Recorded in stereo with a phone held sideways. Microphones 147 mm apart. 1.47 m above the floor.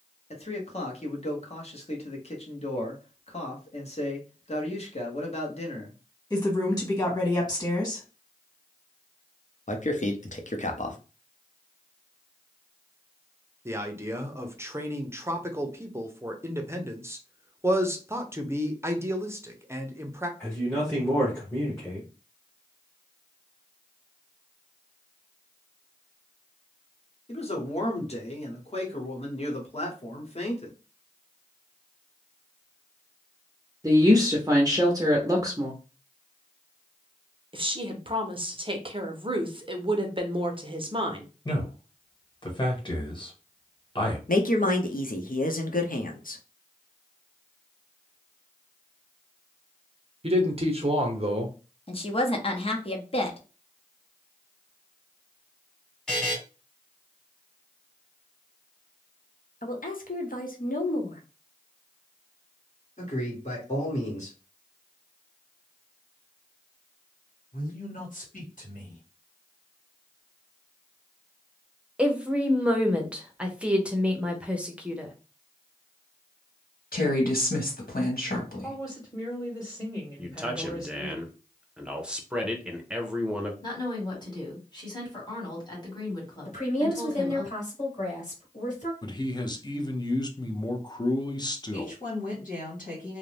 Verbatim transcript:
At three o'clock he would go cautiously to the kitchen door, cough, and say, "Daryushka, what about dinner?" "Is the room to be got ready upstairs?" "Wipe your feet and take your cap off." The idea of training tropical people for independence was thought to be idealistic and impractical. Have you nothing more to communicate? It was a warm day, and a Quaker woman near the platform fainted. They used to find shelter at Luxmore. If she had promised to take care of Ruth, it would have been more to his mind. No. The fact is, I... Make your mind easy. He is in good hands. He didn't teach long, though. And she wasn't unhappy a bit. I will ask your advice no more. Agreed, by all means. Will you not speak to me? Every moment I feared to meet my persecutor. Terry dismissed the plan sharply. Or was it merely the singing? You touch him, Dan, and I'll spread it in every one of... Not knowing what to do, she sent for Arnold at the Greenwood Club. The premiums within their possible grasp were... But he has even used me more cruelly still. Each one went down taking a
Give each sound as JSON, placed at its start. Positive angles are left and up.
{"t": 0.3, "sound": "a man speaking", "side_deg": 45, "distance_m": 0.9}
{"t": 6.3, "sound": "a woman speaking", "side_deg": 25, "distance_m": 1.2}
{"t": 9.7, "sound": "a man speaking", "side_deg": 55, "distance_m": 0.6}
{"t": 13.7, "sound": "a man speaking", "side_deg": -20, "distance_m": 0.5}
{"t": 20.4, "sound": "a man speaking", "side_deg": 10, "distance_m": 0.9}
{"t": 27.3, "sound": "a man speaking", "side_deg": 45, "distance_m": 0.8}
{"t": 33.8, "sound": "a woman speaking", "side_deg": -20, "distance_m": 0.5}
{"t": 37.5, "sound": "a woman speaking", "side_deg": -35, "distance_m": 0.6}
{"t": 41.5, "sound": "a man speaking", "side_deg": 35, "distance_m": 1.1}
{"t": 44.3, "sound": "a woman speaking", "side_deg": 70, "distance_m": 0.6}
{"t": 50.2, "sound": "a man speaking", "side_deg": -40, "distance_m": 0.6}
{"t": 51.9, "sound": "a woman speaking", "side_deg": 40, "distance_m": 0.6}
{"t": 56.1, "sound": "a buzzer", "side_deg": 5, "distance_m": 1.4}
{"t": 59.6, "sound": "a woman speaking", "side_deg": 70, "distance_m": 0.7}
{"t": 63.0, "sound": "a man speaking", "side_deg": 50, "distance_m": 1.3}
{"t": 67.5, "sound": "a man speaking", "side_deg": 60, "distance_m": 1.4}
{"t": 72.0, "sound": "a woman speaking", "side_deg": -10, "distance_m": 0.6}
{"t": 76.9, "sound": "a woman speaking", "side_deg": 90, "distance_m": 1.1}
{"t": 78.6, "sound": "a woman speaking", "side_deg": 20, "distance_m": 1.3}
{"t": 80.2, "sound": "a man speaking", "side_deg": -5, "distance_m": 0.6}
{"t": 83.6, "sound": "a woman speaking", "side_deg": 30, "distance_m": 1.4}
{"t": 86.5, "sound": "a woman speaking", "side_deg": 55, "distance_m": 1.5}
{"t": 89.0, "sound": "a man speaking", "side_deg": 30, "distance_m": 0.5}
{"t": 91.7, "sound": "a woman speaking", "side_deg": 65, "distance_m": 1.6}